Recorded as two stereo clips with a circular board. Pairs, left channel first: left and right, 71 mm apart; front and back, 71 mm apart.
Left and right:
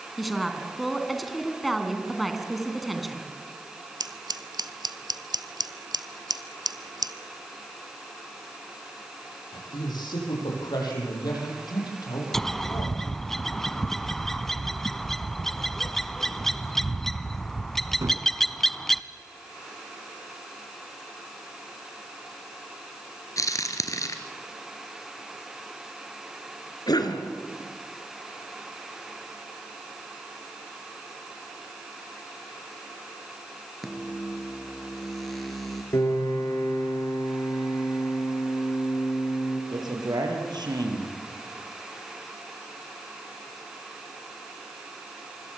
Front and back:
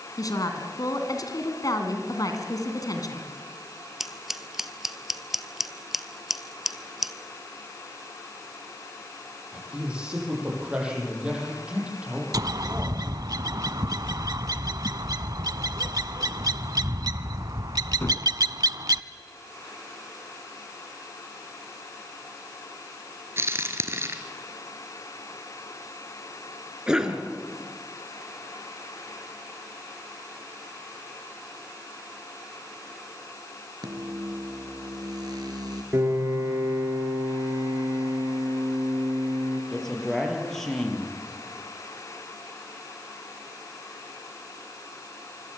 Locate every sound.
0.2 s a woman speaking: straight ahead, 3 m
4.0 s scissors: 95° right, 0.8 m
9.5 s a man speaking: 105° left, 8.5 m
12.3 s a bird: 175° left, 0.6 m
18.0 s a gunshot: 50° right, 1.5 m
23.4 s a crack: 130° left, 2 m
26.9 s a cough: 100° left, 3.5 m
33.8 s a microwave: straight behind, 3 m
35.9 s a piano: 130° left, 4.5 m
39.7 s a man speaking: 85° right, 6 m